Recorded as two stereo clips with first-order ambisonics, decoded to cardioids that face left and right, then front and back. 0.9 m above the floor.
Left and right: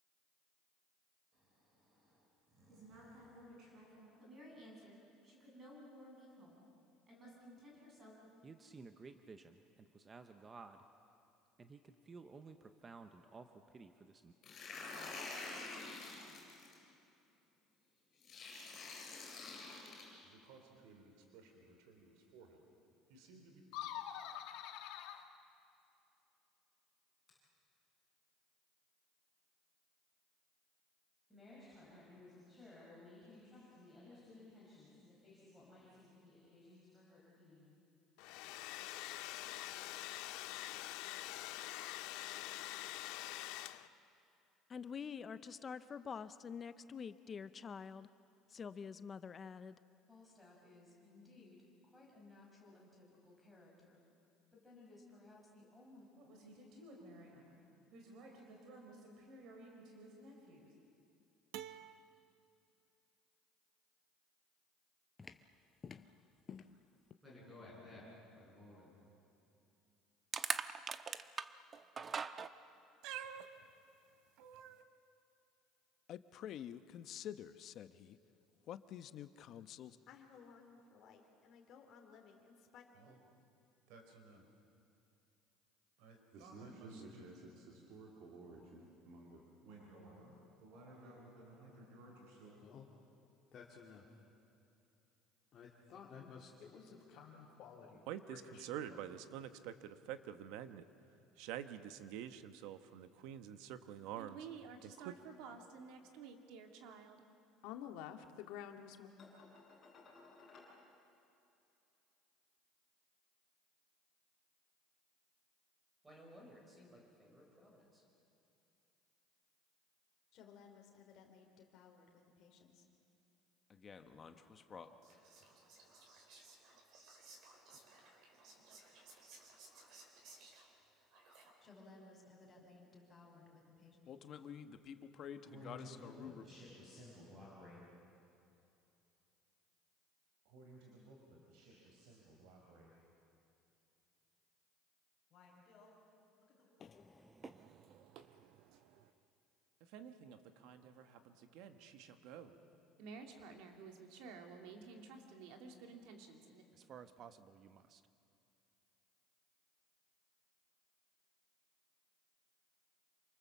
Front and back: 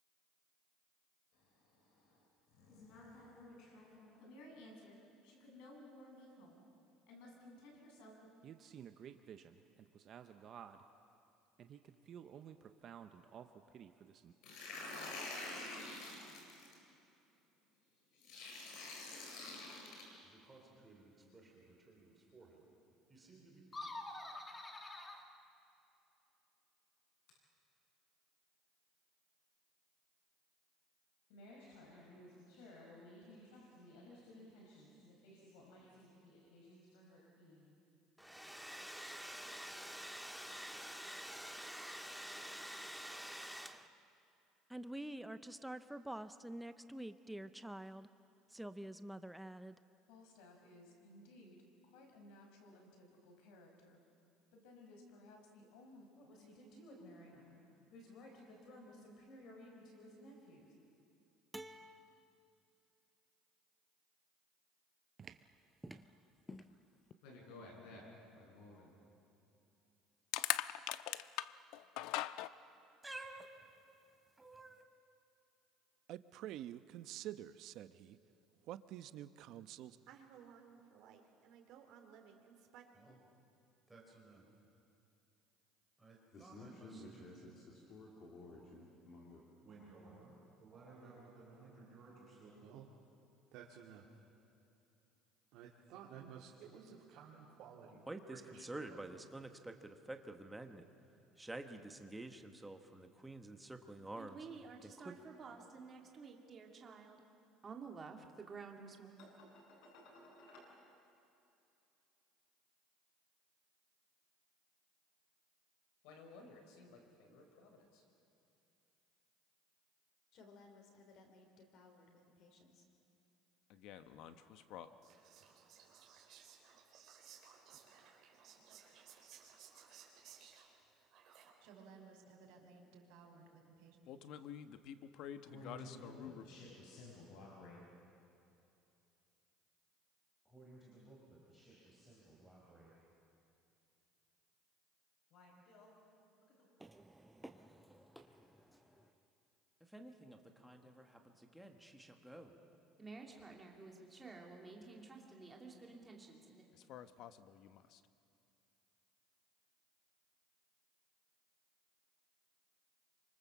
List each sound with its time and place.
1.3 s snoring: 30° right, 5 m
2.7 s a woman speaking: 45° right, 8.5 m
4.2 s a woman speaking: 25° right, 7.5 m
8.4 s a man speaking: 150° right, 0.8 m
14.4 s tearing paper: 30° left, 8.5 m
20.2 s a man speaking: 100° right, 3.5 m
23.7 s laughter: 75° left, 2 m
27.3 s a finger snap: 15° left, 9 m
31.3 s a woman speaking: straight ahead, 6 m
38.2 s a hair dryer: 90° left, 0.8 m
44.7 s a woman speaking: 95° left, 0.5 m
50.1 s a woman speaking: straight ahead, 5.5 m
56.2 s a woman speaking: 50° right, 4 m
61.5 s a guitar: 95° right, 0.9 m
65.2 s footsteps: 160° left, 0.9 m; by 67.1 s 45° left, 1.1 m
67.2 s a man speaking: 5° right, 8.5 m
70.3 s crushing: 25° right, 0.6 m
73.0 s a cat meowing: 95° right, 1.3 m
76.1 s a man speaking: 140° left, 0.8 m
80.1 s a woman speaking: 145° left, 3 m
82.9 s a man speaking: 95° right, 5 m
86.3 s a man speaking: 55° right, 3 m
89.6 s a man speaking: 110° right, 8 m
92.6 s a man speaking: 150° left, 2 m
96.6 s a man speaking: 140° left, 4 m
98.1 s a man speaking: 95° right, 1.1 m
104.2 s a woman speaking: 115° right, 2 m
107.6 s a woman speaking: 110° left, 1.9 m
109.2 s dishes clattering: 25° left, 6.5 m
116.0 s a man speaking: 10° right, 5 m
120.3 s a woman speaking: 45° left, 3.5 m
123.7 s a man speaking: 20° left, 1.3 m
125.0 s whispering: 130° right, 4.5 m
131.6 s a woman speaking: 170° left, 5.5 m
134.1 s a man speaking: 35° left, 1.2 m
135.4 s a man speaking: 20° right, 5 m
140.4 s a man speaking: 85° right, 4 m
145.3 s a man speaking: 30° left, 5.5 m
146.8 s footsteps: 105° left, 0.9 m; by 149.1 s 85° right, 2 m
149.8 s a woman speaking: 90° right, 1.7 m
153.0 s a woman speaking: 100° right, 3 m
156.7 s a man speaking: 35° right, 0.9 m